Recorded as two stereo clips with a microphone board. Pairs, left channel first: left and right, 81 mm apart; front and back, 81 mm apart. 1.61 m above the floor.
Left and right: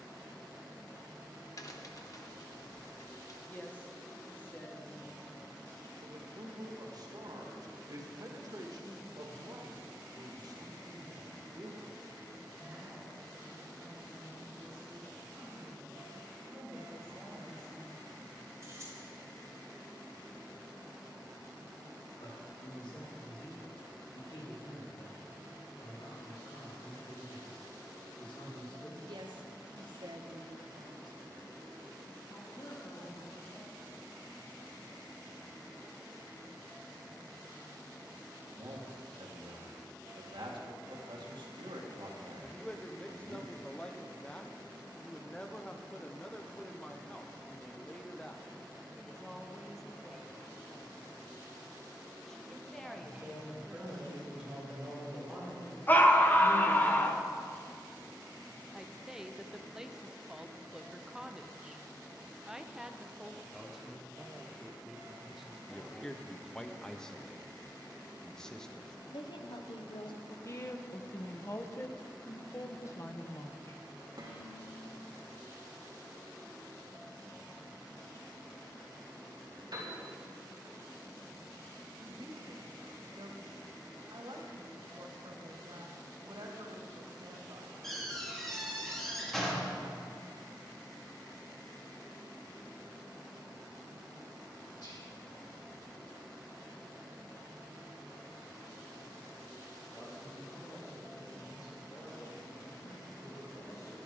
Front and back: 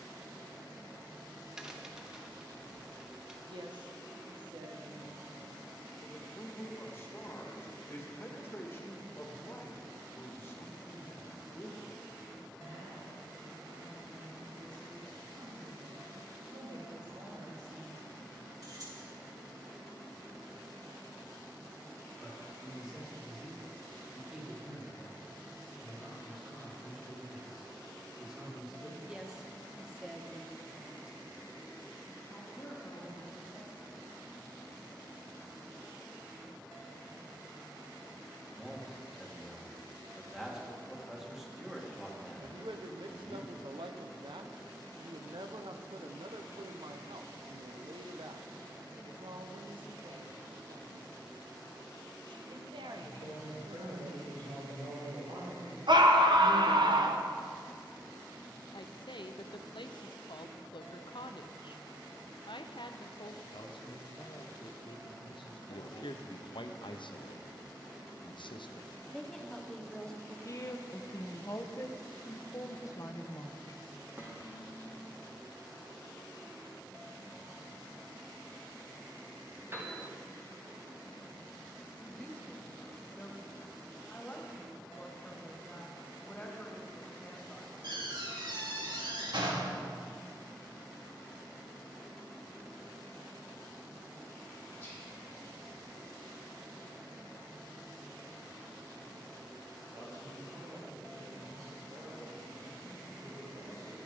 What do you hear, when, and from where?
1.6 s a crack: 100° left, 1.0 m
3.5 s a woman speaking: 160° left, 1.4 m
6.0 s a man speaking: 60° right, 1.6 m
12.5 s a woman speaking: 165° right, 3.5 m
18.6 s keys jangling: 140° right, 2.5 m
22.2 s a man speaking: 100° left, 4.5 m
29.1 s a woman speaking: 100° right, 1.4 m
32.3 s a woman speaking: 50° left, 2 m
38.5 s a man speaking: 95° right, 2.0 m
42.4 s a man speaking: 170° left, 0.8 m
49.0 s a woman speaking: 175° left, 1.3 m
53.0 s a man speaking: 165° right, 4.5 m
55.9 s a scream: 155° left, 1.2 m
58.7 s a woman speaking: 5° right, 0.6 m
63.5 s a man speaking: straight ahead, 1.1 m
65.7 s a man speaking: 10° left, 0.8 m
69.1 s a woman speaking: 85° left, 1.1 m
70.5 s a woman speaking: 45° left, 0.9 m
74.2 s dishes clattering: 110° right, 2 m
79.7 s a piano: 120° right, 3 m
82.0 s a woman speaking: 75° right, 2 m
87.8 s a door slam: 175° left, 1.9 m
94.8 s whispering: 70° left, 4.5 m
99.9 s a man speaking: 135° left, 5 m